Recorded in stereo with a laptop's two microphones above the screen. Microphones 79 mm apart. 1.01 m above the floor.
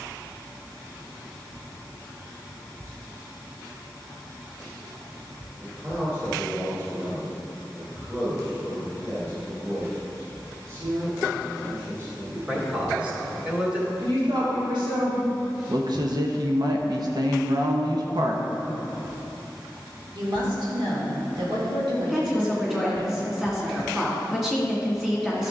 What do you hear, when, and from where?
5.6 s a man speaking: 35° right (ahead or behind), 3 m
12.5 s a man speaking: 20° right (ahead or behind), 3 m
14.0 s a woman speaking: 70° right (ahead or behind), 2.5 m
15.7 s a man speaking: 55° right (ahead or behind), 0.8 m
20.1 s a woman speaking: 80° right, 3 m
22.1 s a woman speaking: 10° right (ahead or behind), 2.0 m